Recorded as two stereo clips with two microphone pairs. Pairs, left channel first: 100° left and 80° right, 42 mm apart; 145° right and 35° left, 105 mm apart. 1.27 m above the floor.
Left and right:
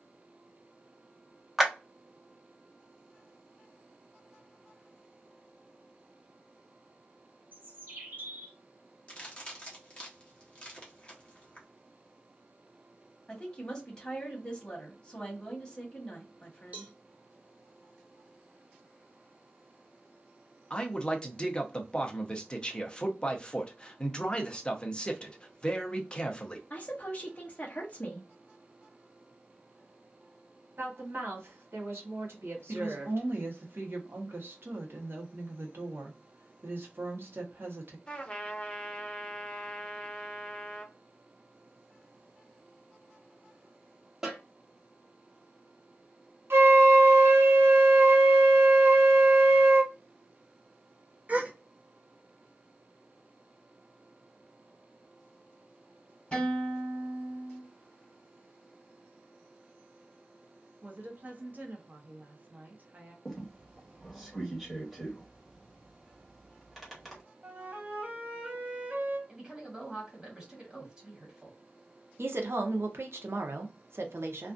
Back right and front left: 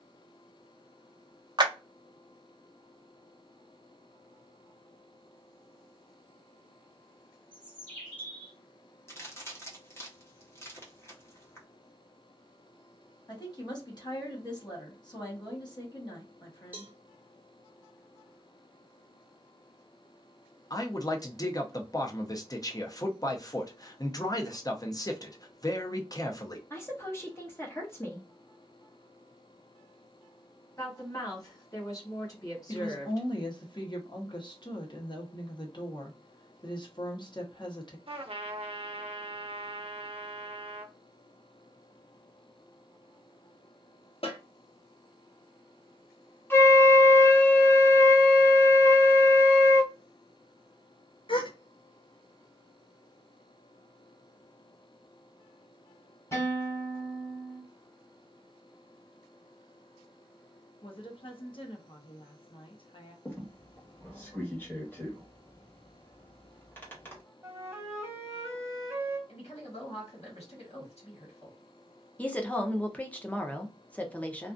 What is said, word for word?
I think you must be tired of this letter, so I am going to say good night, my friend. I would like to dig up the bottom of this ditch here, foot by foot, and dry the stuff and sift it very carefully. I suppose she thinks that hurts me. About the mouth, there was more to be observed. It was only as the figure of Unka stood in the opening of the door that his firm step hesitated. Was it a pleasant dinner party last night? I Squeaky chair, too. In becoming a Mohawk, the members took an oath to be hurtful. He's at home and will preach tomorrow, said Felicia.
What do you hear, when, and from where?
1.6 s a clap: straight ahead, 0.5 m
7.5 s a bird: 75° right, 1.0 m
9.1 s a crack: 155° left, 0.9 m
13.3 s a woman speaking: 170° left, 1.1 m
16.7 s a cowbell: 35° right, 0.8 m
20.7 s a man speaking: 165° left, 0.6 m
26.7 s a woman speaking: 155° left, 0.6 m
30.8 s a woman speaking: 90° right, 1.3 m
32.7 s a woman speaking: 105° right, 0.9 m
38.1 s a trumpet: 40° left, 0.6 m
44.2 s a snare drum: 155° right, 1.1 m
46.5 s a flute: 80° right, 0.6 m
51.3 s a gasp: 125° right, 0.5 m
56.3 s a guitar: 160° left, 1.4 m
60.8 s a woman speaking: 120° right, 0.8 m
63.2 s a squeak: 165° right, 1.1 m
67.4 s a flute: 35° right, 0.8 m
69.3 s a woman speaking: 150° right, 1.6 m
72.2 s a woman speaking: 70° right, 0.6 m